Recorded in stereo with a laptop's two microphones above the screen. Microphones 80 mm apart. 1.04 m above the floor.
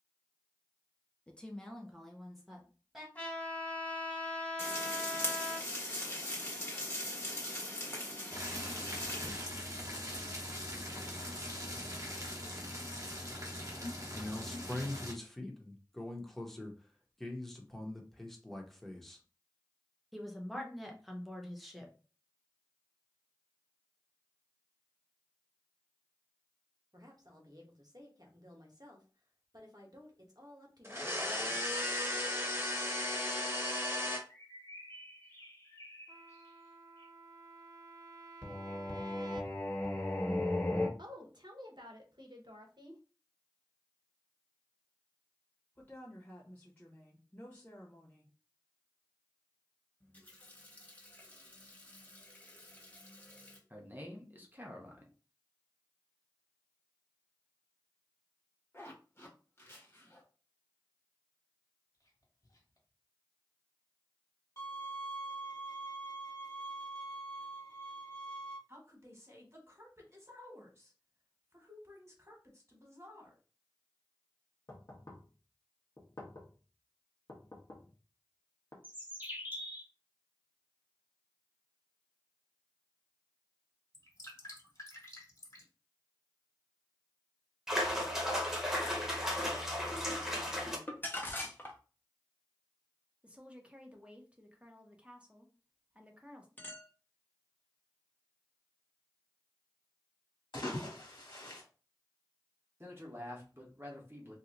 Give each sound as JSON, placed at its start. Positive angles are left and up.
{"t": 1.3, "sound": "a woman speaking", "side_deg": 15, "distance_m": 0.6}
{"t": 3.1, "sound": "a trumpet", "side_deg": 20, "distance_m": 1.4}
{"t": 4.6, "sound": "frying", "side_deg": 35, "distance_m": 1.3}
{"t": 8.3, "sound": "boiling", "side_deg": -45, "distance_m": 0.8}
{"t": 14.1, "sound": "a man speaking", "side_deg": 5, "distance_m": 1.0}
{"t": 20.1, "sound": "a woman speaking", "side_deg": 0, "distance_m": 0.6}
{"t": 26.9, "sound": "a woman speaking", "side_deg": -55, "distance_m": 0.8}
{"t": 30.8, "sound": "a blender", "side_deg": -30, "distance_m": 0.8}
{"t": 34.3, "sound": "a bird", "side_deg": 40, "distance_m": 1.8}
{"t": 36.1, "sound": "a trumpet", "side_deg": -55, "distance_m": 0.6}
{"t": 38.4, "sound": "singing", "side_deg": 15, "distance_m": 1.2}
{"t": 41.0, "sound": "a woman speaking", "side_deg": -70, "distance_m": 0.9}
{"t": 45.8, "sound": "a woman speaking", "side_deg": 25, "distance_m": 1.3}
{"t": 50.0, "sound": "a running tap", "side_deg": 25, "distance_m": 1.3}
{"t": 53.7, "sound": "a man speaking", "side_deg": -25, "distance_m": 0.8}
{"t": 58.7, "sound": "a zipper", "side_deg": 30, "distance_m": 1.3}
{"t": 61.9, "sound": "whispering", "side_deg": 50, "distance_m": 1.7}
{"t": 64.6, "sound": "a violin", "side_deg": 40, "distance_m": 1.3}
{"t": 68.7, "sound": "a woman speaking", "side_deg": -35, "distance_m": 1.4}
{"t": 74.7, "sound": "knocking", "side_deg": 50, "distance_m": 1.0}
{"t": 78.8, "sound": "a bird", "side_deg": -25, "distance_m": 1.0}
{"t": 83.9, "sound": "dripping", "side_deg": 45, "distance_m": 1.7}
{"t": 87.7, "sound": "a splash", "side_deg": -5, "distance_m": 0.7}
{"t": 90.9, "sound": "crumpling", "side_deg": 25, "distance_m": 0.6}
{"t": 93.2, "sound": "a woman speaking", "side_deg": -15, "distance_m": 0.9}
{"t": 96.6, "sound": "a clink", "side_deg": 25, "distance_m": 0.7}
{"t": 100.5, "sound": "a splash", "side_deg": 75, "distance_m": 1.5}
{"t": 102.8, "sound": "a man speaking", "side_deg": -30, "distance_m": 0.9}